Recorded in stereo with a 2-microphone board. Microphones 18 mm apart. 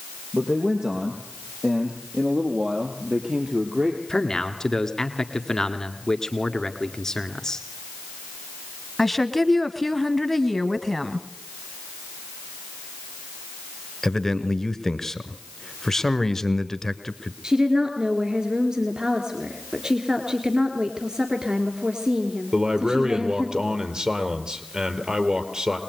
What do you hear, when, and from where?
0.3 s a man speaking: 60° right (ahead or behind), 3.5 m; by 4.0 s 65° right (ahead or behind), 2.5 m
4.1 s a man speaking: 35° left (ahead or behind), 1.7 m
9.0 s a woman speaking: 10° left (ahead or behind), 1.3 m
14.0 s a man speaking: 25° left (ahead or behind), 1.3 m
17.4 s a woman speaking: 50° right (ahead or behind), 2 m
22.5 s a man speaking: 55° right (ahead or behind), 3 m